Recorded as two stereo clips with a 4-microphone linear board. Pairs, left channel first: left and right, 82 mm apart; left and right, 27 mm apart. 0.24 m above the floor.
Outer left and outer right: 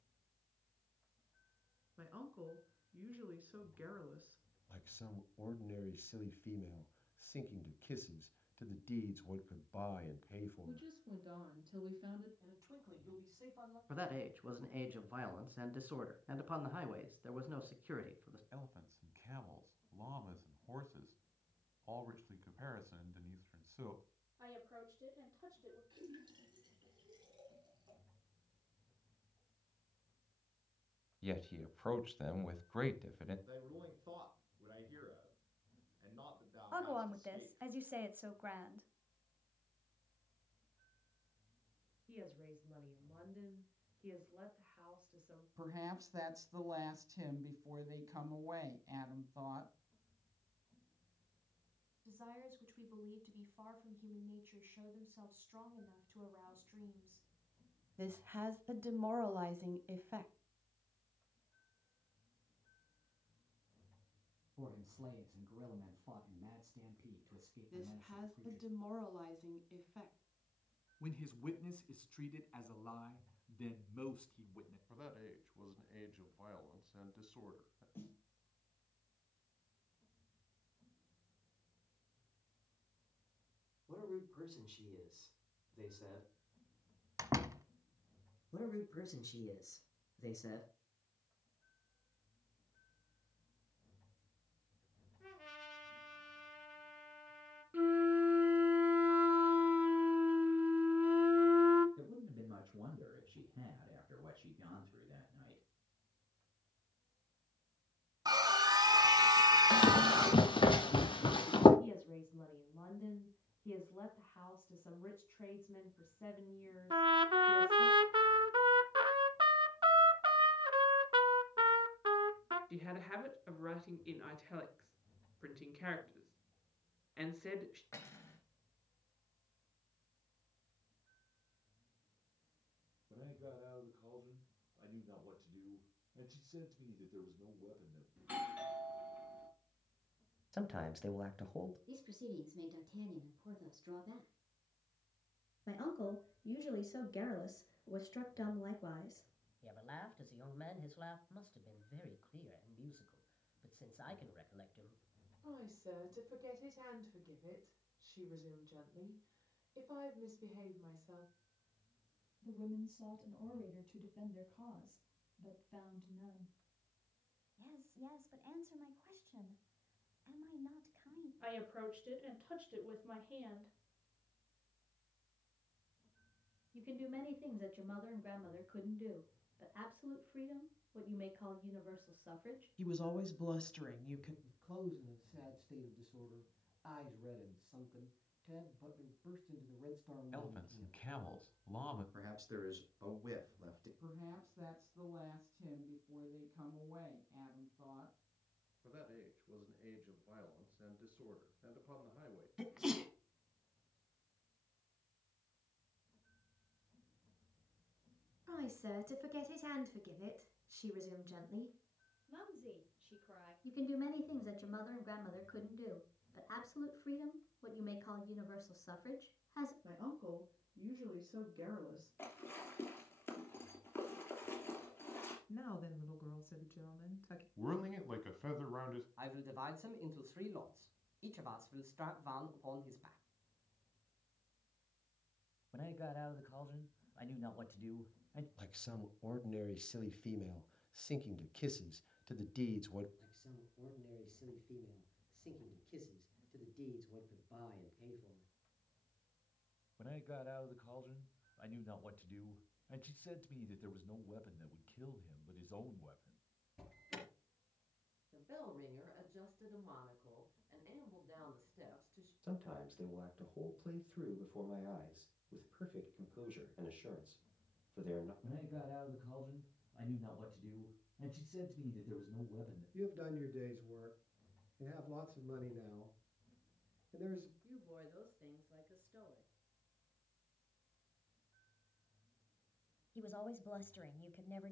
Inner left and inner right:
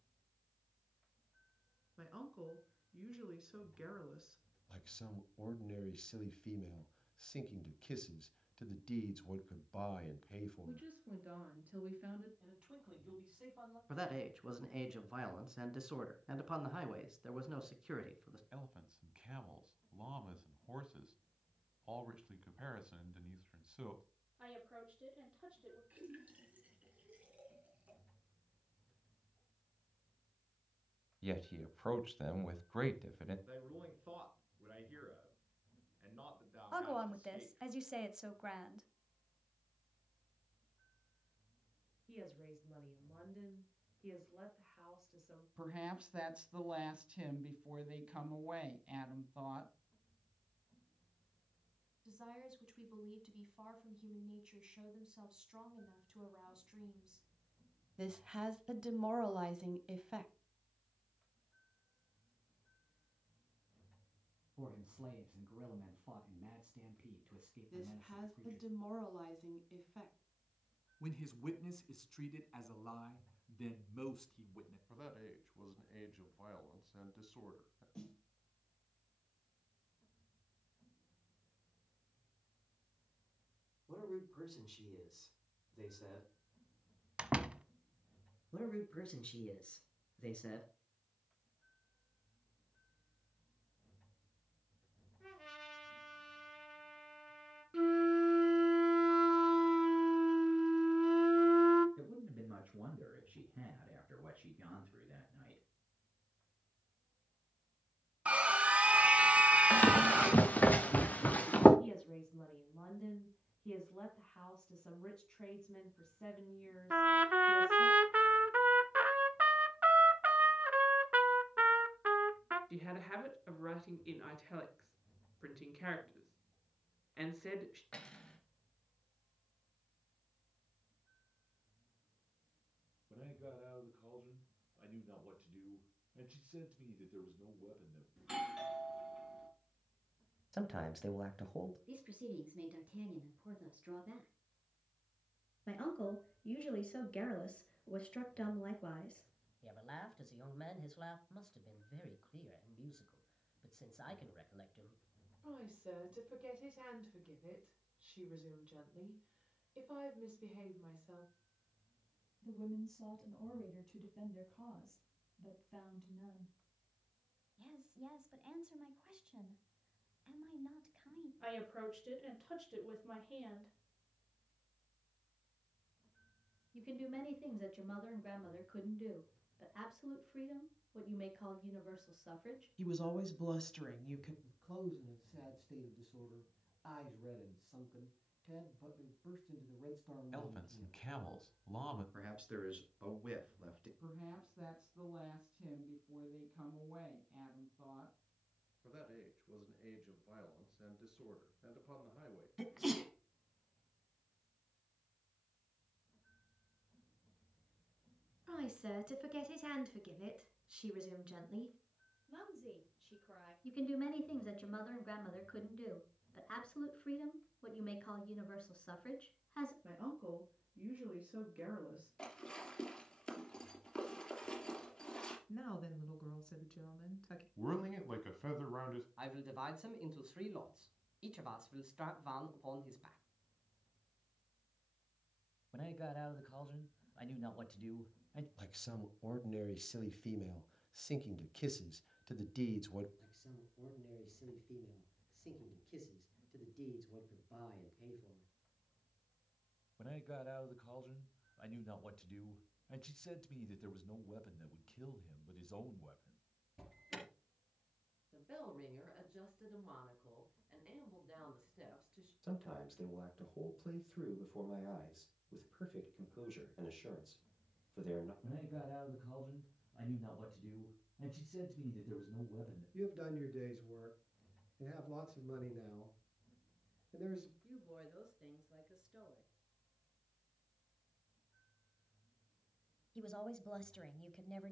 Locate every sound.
2.0 s a woman speaking: 20° right (ahead or behind), 2.5 m
4.7 s a man speaking: 25° left (ahead or behind), 1.1 m
10.7 s a woman speaking: 75° right (ahead or behind), 3.5 m
12.4 s a man speaking: 40° right (ahead or behind), 8 m
13.9 s a man speaking: 20° right (ahead or behind), 2 m
18.5 s a man speaking: 35° right (ahead or behind), 1.2 m
24.4 s a woman speaking: 40° right (ahead or behind), 7.5 m
25.9 s a splash: 65° right (ahead or behind), 3 m
31.2 s a man speaking: centre (ahead or behind), 0.9 m
33.5 s a man speaking: 60° right (ahead or behind), 3 m
36.7 s a woman speaking: 25° right (ahead or behind), 1.2 m
42.1 s a woman speaking: 15° right (ahead or behind), 4 m
45.6 s a woman speaking: 45° right (ahead or behind), 1.6 m
52.0 s a woman speaking: 25° right (ahead or behind), 2 m
58.0 s a woman speaking: 30° right (ahead or behind), 1.2 m
64.6 s a man speaking: 45° right (ahead or behind), 1.8 m
67.7 s a woman speaking: 5° right (ahead or behind), 2.5 m
71.0 s a man speaking: 15° left (ahead or behind), 1.9 m
74.9 s a man speaking: 10° right (ahead or behind), 1.9 m
78.0 s a snare drum: 25° left (ahead or behind), 3.5 m
83.9 s a man speaking: 10° right (ahead or behind), 7 m
87.2 s a door slam: 40° right (ahead or behind), 0.9 m
88.5 s a man speaking: 40° left (ahead or behind), 3 m
95.2 s a trumpet: centre (ahead or behind), 4 m
97.7 s a flute: 20° right (ahead or behind), 0.7 m
102.0 s a man speaking: 60° right (ahead or behind), 3.5 m
108.2 s a scream: 50° right (ahead or behind), 1.8 m
109.7 s running footsteps: 70° left (ahead or behind), 1.3 m; by 111.7 s 85° left, 2 m
111.8 s a woman speaking: 25° left (ahead or behind), 2.5 m
116.9 s a trumpet: 80° right, 0.7 m
122.7 s a woman speaking: 5° right (ahead or behind), 3 m
127.9 s cutlery clinking: 35° left (ahead or behind), 2 m
133.1 s a man speaking: 50° right (ahead or behind), 4.5 m
138.2 s a doorbell: 20° right (ahead or behind), 5 m
140.5 s a man speaking: 5° right (ahead or behind), 1.1 m
141.9 s a woman speaking: 60° right (ahead or behind), 3 m
145.7 s a woman speaking: 45° left (ahead or behind), 4 m
149.6 s a man speaking: 15° left (ahead or behind), 1.1 m
155.4 s a woman speaking: 45° right (ahead or behind), 7.5 m
162.4 s a woman speaking: 10° left (ahead or behind), 5 m
167.6 s a woman speaking: 30° right (ahead or behind), 1.9 m
171.4 s a woman speaking: 15° right (ahead or behind), 5.5 m
176.7 s a woman speaking: 20° right (ahead or behind), 4.5 m
182.8 s a woman speaking: 10° left (ahead or behind), 1.5 m
184.4 s a man speaking: 10° right (ahead or behind), 1.9 m
190.3 s a man speaking: 15° left (ahead or behind), 1.8 m
192.1 s a man speaking: 45° right (ahead or behind), 4 m
194.0 s a woman speaking: 35° right (ahead or behind), 2.5 m
198.8 s a man speaking: 20° right (ahead or behind), 4.5 m
202.6 s a sneeze: 5° right (ahead or behind), 2.5 m
208.5 s a woman speaking: 35° right (ahead or behind), 3 m
212.3 s a woman speaking: 10° right (ahead or behind), 6 m
213.6 s a woman speaking: 40° left (ahead or behind), 3 m
219.8 s a woman speaking: 60° right (ahead or behind), 4.5 m
222.2 s dishes clattering: 25° left (ahead or behind), 3 m
225.5 s a woman speaking: 25° left (ahead or behind), 2.5 m
227.6 s a man speaking: 5° right (ahead or behind), 1.7 m
229.2 s a man speaking: 35° right (ahead or behind), 2 m
235.7 s a man speaking: 30° left (ahead or behind), 1.1 m
238.6 s a man speaking: 10° left (ahead or behind), 1.0 m
243.2 s a man speaking: 10° left (ahead or behind), 4 m
250.0 s a man speaking: 20° left (ahead or behind), 1.0 m
256.8 s an alarm: centre (ahead or behind), 4 m
258.3 s a woman speaking: 35° right (ahead or behind), 4.5 m
262.4 s a man speaking: 15° right (ahead or behind), 6.5 m
268.4 s a man speaking: 10° left (ahead or behind), 5 m
272.9 s a man speaking: 25° right (ahead or behind), 3.5 m
277.6 s a woman speaking: 25° right (ahead or behind), 4 m
283.1 s a woman speaking: 25° left (ahead or behind), 1.0 m